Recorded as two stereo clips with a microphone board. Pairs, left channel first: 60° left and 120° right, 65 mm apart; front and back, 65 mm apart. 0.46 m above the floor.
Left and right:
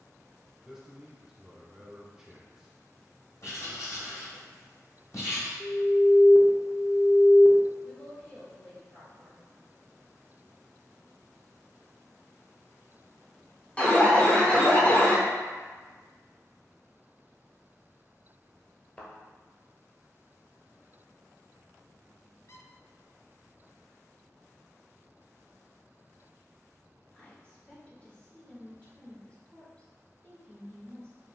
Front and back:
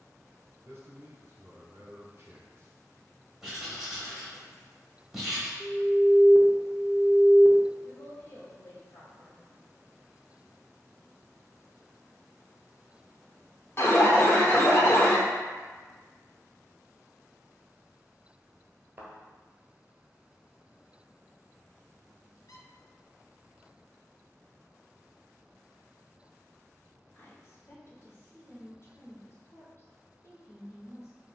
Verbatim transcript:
Destiny is not a matter of chance. We will appeal to Lady Proctor. I expected to see them return to his corpse, thinking he must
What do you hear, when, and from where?
0.7 s a man speaking: 160° left, 1.1 m
3.4 s writing: 95° left, 1.4 m
5.6 s an alarm: 60° left, 0.8 m
7.8 s a woman speaking: 10° right, 1.3 m
13.8 s an alarm: 5° left, 0.8 m
19.0 s a thud: 125° left, 1.0 m
22.5 s a squeak: 20° left, 0.6 m
27.1 s a woman speaking: straight ahead, 1.2 m